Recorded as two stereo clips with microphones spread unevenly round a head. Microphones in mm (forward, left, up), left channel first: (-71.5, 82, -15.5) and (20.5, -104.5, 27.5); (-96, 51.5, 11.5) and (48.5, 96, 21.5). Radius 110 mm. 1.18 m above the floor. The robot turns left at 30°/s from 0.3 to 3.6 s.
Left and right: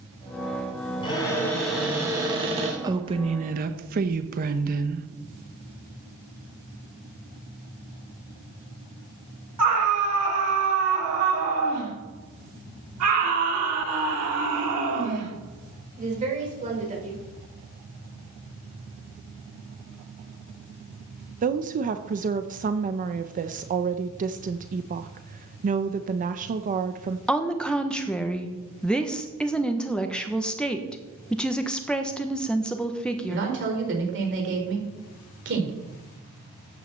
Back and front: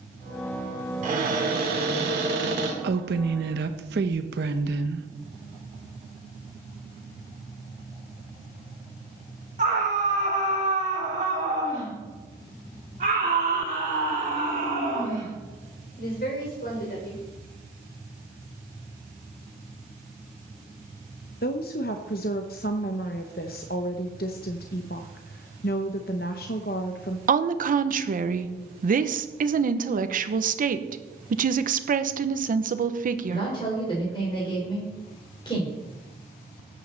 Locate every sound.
1.0 s a cupboard door: 45° left, 3 m; by 2.7 s 5° right, 3 m
2.8 s a woman speaking: 10° left, 1.0 m; by 5.1 s 10° right, 1.0 m
9.6 s a scream: 40° right, 4 m
16.0 s a woman speaking: 115° right, 5 m
21.4 s a woman speaking: 115° right, 0.7 m
27.3 s a woman speaking: 35° left, 1.0 m
33.3 s a woman speaking: 95° right, 4.5 m